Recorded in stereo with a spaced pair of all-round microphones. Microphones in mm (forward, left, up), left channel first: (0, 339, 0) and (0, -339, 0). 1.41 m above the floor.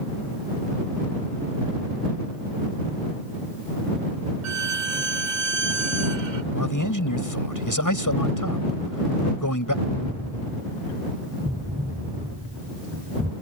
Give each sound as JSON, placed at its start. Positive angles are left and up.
{"t": 4.4, "sound": "a violin", "side_deg": -85}
{"t": 6.5, "sound": "a man speaking", "side_deg": 25}
{"t": 9.8, "sound": "an explosion", "side_deg": -5}